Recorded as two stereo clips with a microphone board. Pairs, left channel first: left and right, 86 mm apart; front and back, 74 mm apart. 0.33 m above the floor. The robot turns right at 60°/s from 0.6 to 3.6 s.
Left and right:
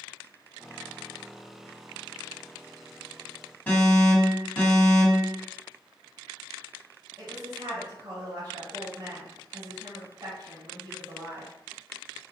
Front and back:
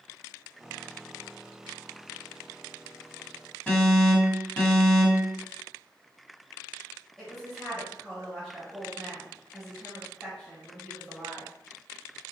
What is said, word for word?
It was his habit to call Elisha old man, as a term of affection when he was alive.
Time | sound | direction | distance
3.7 | an alarm | 45° left | 1.9 m
7.2 | a woman speaking | 80° right | 1.3 m